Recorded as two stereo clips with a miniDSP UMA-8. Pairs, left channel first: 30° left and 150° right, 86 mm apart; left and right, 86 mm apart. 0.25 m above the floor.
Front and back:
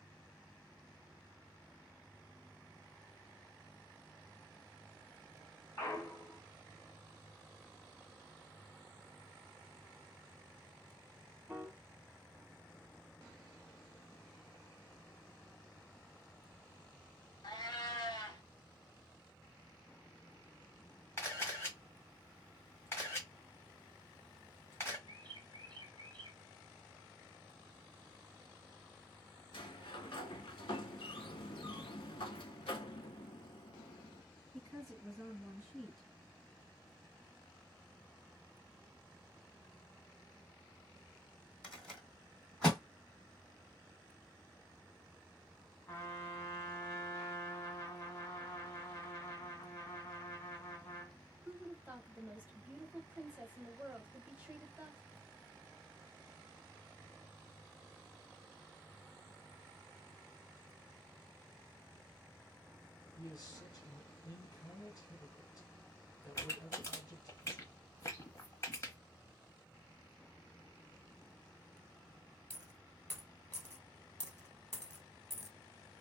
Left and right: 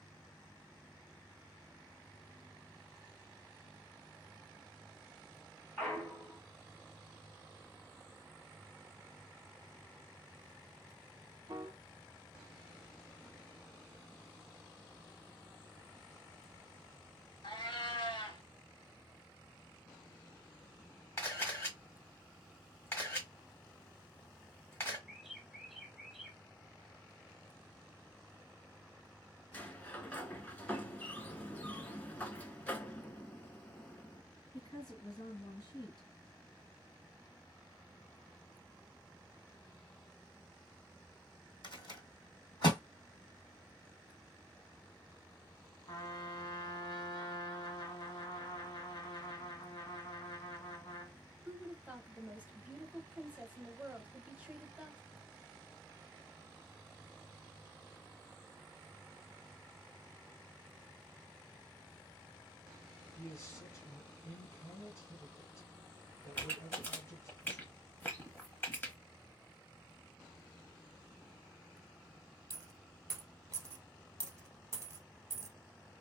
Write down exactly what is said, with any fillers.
Because it was on one sheet. Who would have thought that the most beautiful princess in the world would be treated thus? He is such an incarnate hypocrite that whatever object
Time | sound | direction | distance
5.8 | a clunk | 35° left | 1.5 m
11.5 | a piano | 80° right | 0.7 m
17.4 | a cat meowing | 65° left | 0.7 m
21.2 | a camera shutter | 60° left | 1.4 m
25.1 | a bird | straight behind | 0.6 m
29.5 | a sliding door | 20° left | 0.5 m
34.5 | a woman speaking | 120° left | 2 m
41.6 | a rattle | 115° left | 1.7 m
45.9 | a trumpet | 80° left | 1.2 m
51.5 | a woman speaking | 120° right | 0.9 m
63.2 | a man speaking | 55° left | 1.9 m
66.3 | a pop | 40° left | 0.8 m
72.5 | a dropped coin | 35° right | 0.9 m